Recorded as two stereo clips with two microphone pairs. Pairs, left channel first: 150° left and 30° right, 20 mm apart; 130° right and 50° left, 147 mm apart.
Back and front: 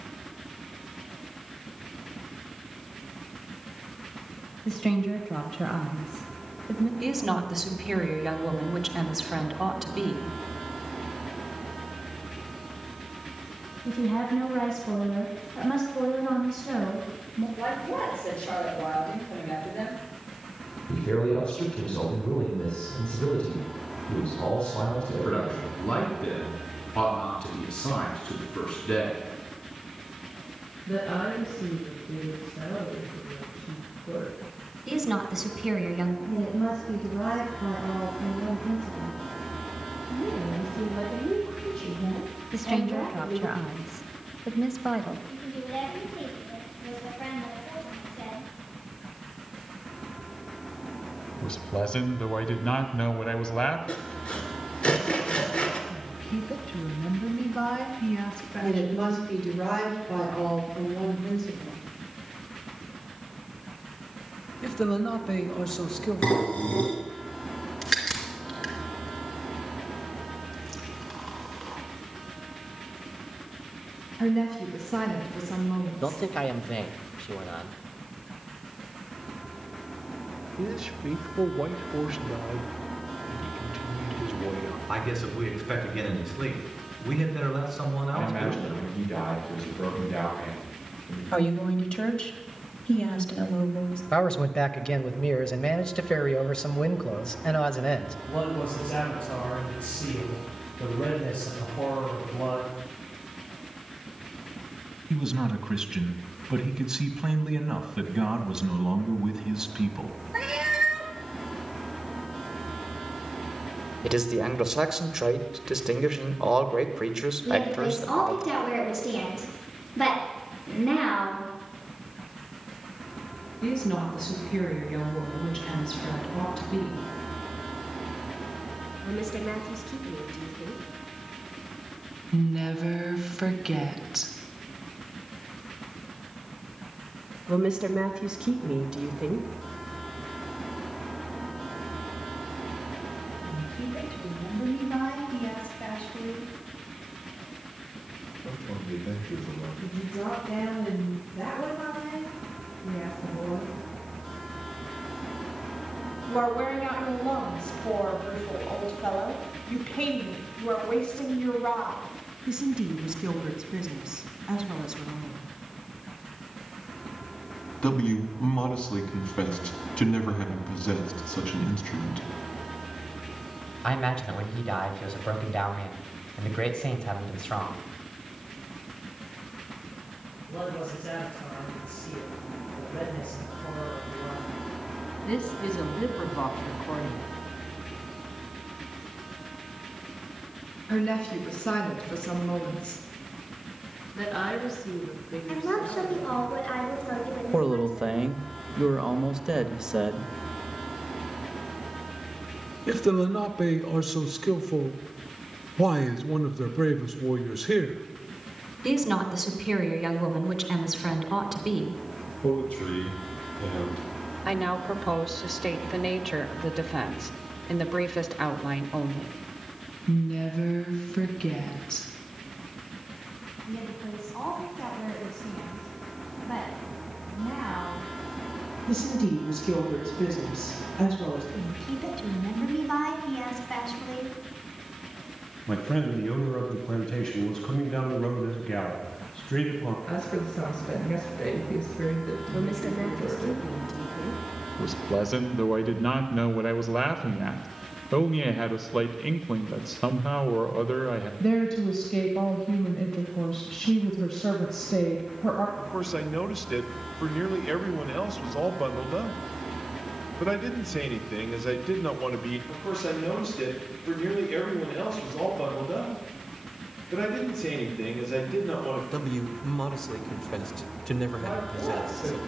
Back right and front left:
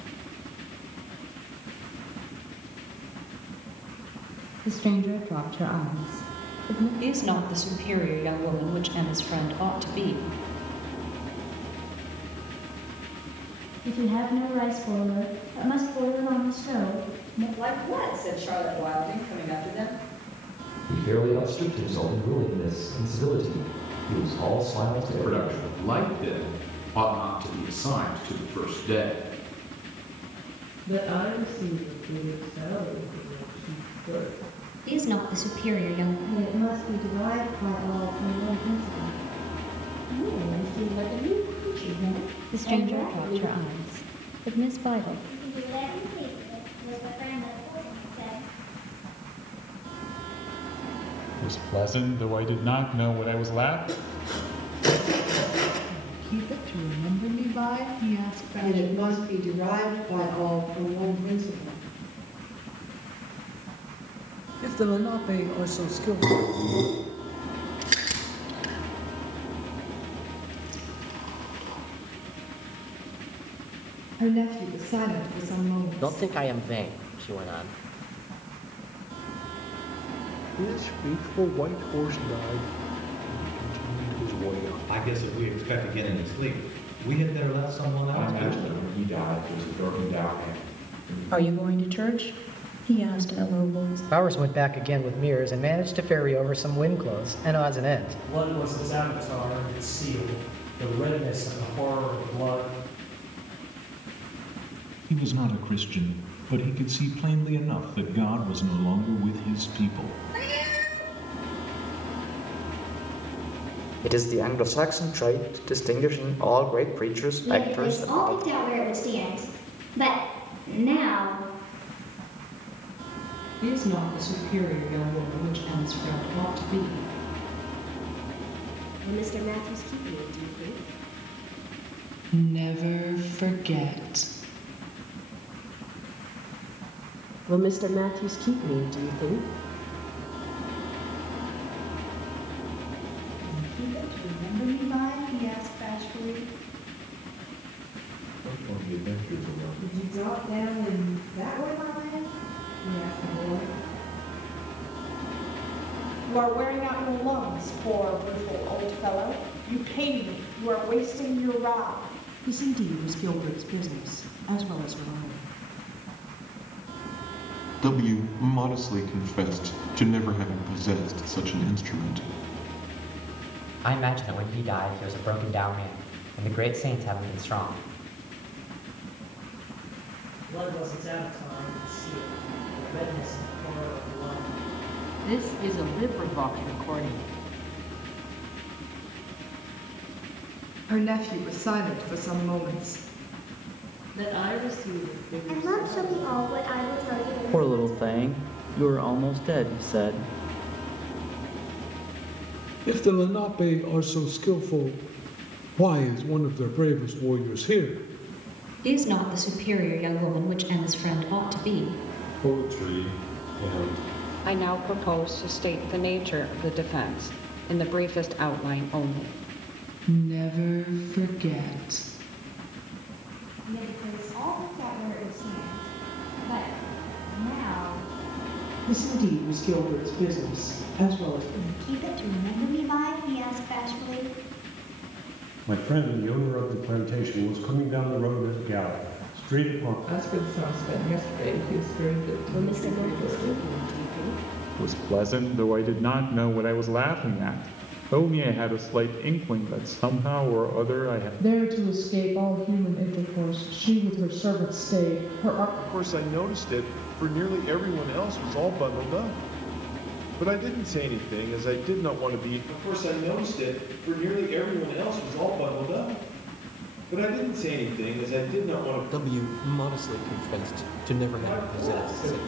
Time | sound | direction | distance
4.7 | a woman speaking | 100° left | 1.7 m
7.0 | a woman speaking | 60° left | 2.5 m
13.8 | a woman speaking | 105° left | 3 m
17.6 | a woman speaking | 150° left | 7.5 m
20.9 | a man speaking | 165° left | 3 m
25.1 | a man speaking | 150° left | 3.5 m
30.9 | a woman speaking | 100° left | 4 m
34.9 | a woman speaking | 55° left | 3 m
36.3 | a woman speaking | 110° left | 3.5 m
40.1 | a woman speaking | 105° left | 9.5 m
42.5 | a woman speaking | 60° left | 1.3 m
45.3 | a woman speaking | 120° left | 9 m
51.4 | a man speaking | 170° right | 1.6 m
53.9 | sawing | 170° left | 2.5 m
55.9 | a woman speaking | 105° left | 3 m
58.6 | a woman speaking | 85° left | 6.5 m
64.6 | a man speaking | 105° left | 1.6 m
66.2 | dishes clattering | 170° left | 7 m
67.8 | a crack | 80° left | 3 m
74.2 | a woman speaking | 70° left | 1.9 m
76.0 | a man speaking | 155° left | 1.1 m
80.6 | a man speaking | 80° right | 0.9 m
84.9 | a man speaking | 70° left | 3.5 m
88.1 | a man speaking | 100° left | 5 m
91.3 | a woman speaking | 155° left | 1.9 m
94.1 | a man speaking | 130° left | 1.1 m
98.3 | a man speaking | 160° left | 7 m
105.1 | a man speaking | 35° left | 1.9 m
110.3 | a cat meowing | 25° left | 1.3 m
114.0 | a man speaking | 75° right | 1.1 m
117.5 | a woman speaking | 90° left | 5 m
123.6 | a woman speaking | 100° left | 6.5 m
129.0 | a woman speaking | 90° left | 3.5 m
132.3 | a woman speaking | 50° left | 2 m
137.5 | a woman speaking | 10° left | 1.1 m
143.4 | a woman speaking | 165° left | 5.5 m
148.4 | a man speaking | 95° left | 6.5 m
149.8 | a woman speaking | 120° left | 8 m
156.3 | a woman speaking | 175° left | 3 m
162.5 | a woman speaking | 15° left | 1.9 m
167.8 | a man speaking | 145° left | 2.5 m
173.8 | a man speaking | straight behind | 2 m
180.5 | a man speaking | 150° left | 7 m
185.2 | a man speaking | 150° left | 2 m
190.9 | a woman speaking | 135° left | 4 m
194.1 | a woman speaking | 85° left | 3.5 m
195.5 | a woman speaking | 160° left | 3.5 m
197.5 | a man speaking | 20° right | 0.9 m
202.9 | a man speaking | 115° right | 1.0 m
208.8 | a woman speaking | 60° left | 2.5 m
212.4 | a man speaking | 170° left | 7 m
214.4 | a woman speaking | 130° right | 1.0 m
220.1 | a woman speaking | 110° left | 3.5 m
223.7 | a woman speaking | 100° left | 2.5 m
228.9 | a woman speaking | 110° left | 8.5 m
231.5 | a woman speaking | 155° right | 1.9 m
235.7 | a man speaking | 110° left | 1.9 m
240.1 | a woman speaking | 105° left | 6 m
242.5 | a woman speaking | 75° left | 1.6 m
244.8 | a man speaking | 50° left | 0.9 m
251.4 | a woman speaking | 95° left | 1.8 m
255.8 | a man speaking | 70° left | 1.0 m
262.7 | a man speaking | 90° left | 6 m
269.1 | a man speaking | 155° right | 1.2 m
271.4 | a woman speaking | 75° left | 5.5 m